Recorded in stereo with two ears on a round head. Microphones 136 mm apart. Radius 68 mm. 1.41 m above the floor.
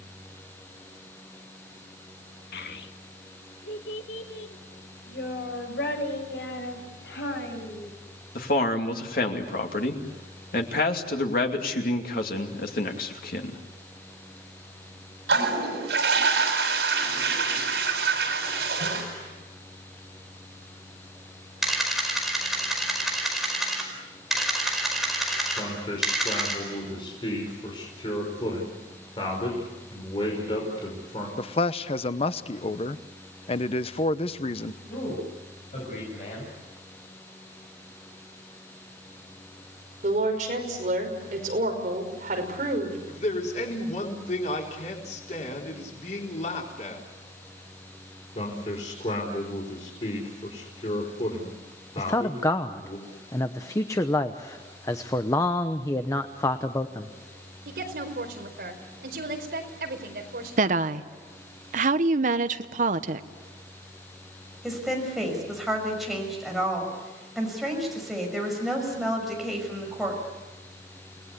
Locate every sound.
2.5 s a child speaking: 70° left (ahead or behind), 1.7 m; by 8.0 s 85° left, 8.5 m
8.3 s a man speaking: 65° left (ahead or behind), 2.5 m
15.3 s a toilet flushing: 75° right (ahead or behind), 6.5 m
21.6 s a camera shutter: centre (ahead or behind), 4.5 m
25.6 s a man speaking: 30° left (ahead or behind), 5.5 m
31.4 s a man speaking: 40° left (ahead or behind), 0.9 m
34.9 s a man speaking: 50° left (ahead or behind), 8 m
40.0 s a woman speaking: 50° right (ahead or behind), 5.5 m
43.1 s a man speaking: 50° left (ahead or behind), 4 m
48.4 s a man speaking: 45° left (ahead or behind), 4.5 m
52.0 s a man speaking: 20° left (ahead or behind), 0.9 m
57.6 s a woman speaking: 65° right (ahead or behind), 4.5 m
60.6 s a woman speaking: 50° right (ahead or behind), 1.0 m
64.6 s a woman speaking: centre (ahead or behind), 6 m